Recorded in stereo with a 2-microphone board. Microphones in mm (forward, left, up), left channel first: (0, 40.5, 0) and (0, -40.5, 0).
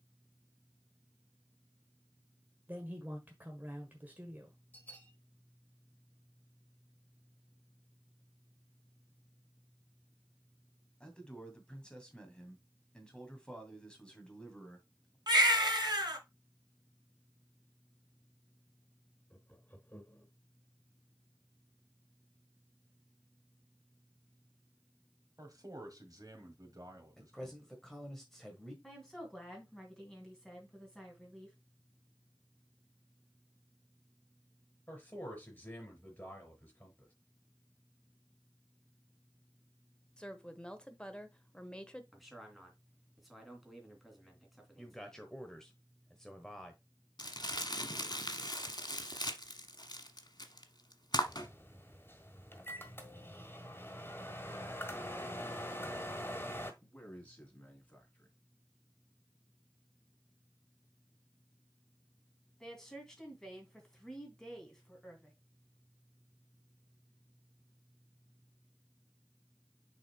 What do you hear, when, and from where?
2.7 s a man speaking: 20° right (ahead or behind), 1.4 m
4.7 s a bell: 20° left (ahead or behind), 4.5 m
11.0 s a man speaking: 10° left (ahead or behind), 2 m
15.3 s a baby crying: 60° right (ahead or behind), 2.5 m
19.3 s laughter: 20° left (ahead or behind), 1.4 m
25.4 s a man speaking: 50° right (ahead or behind), 2 m
27.2 s a man speaking: 5° left (ahead or behind), 2.0 m
28.8 s a woman speaking: 10° left (ahead or behind), 2.5 m
34.9 s a man speaking: 25° left (ahead or behind), 4.5 m
40.2 s a woman speaking: 10° left (ahead or behind), 1.0 m
42.1 s a man speaking: centre (ahead or behind), 2.5 m
44.8 s a man speaking: 5° left (ahead or behind), 1.1 m
47.2 s crumpling: 60° left (ahead or behind), 1.0 m
51.2 s a microwave: 25° left (ahead or behind), 1.4 m
56.8 s a man speaking: 20° left (ahead or behind), 3.5 m
62.6 s a woman speaking: 5° left (ahead or behind), 3 m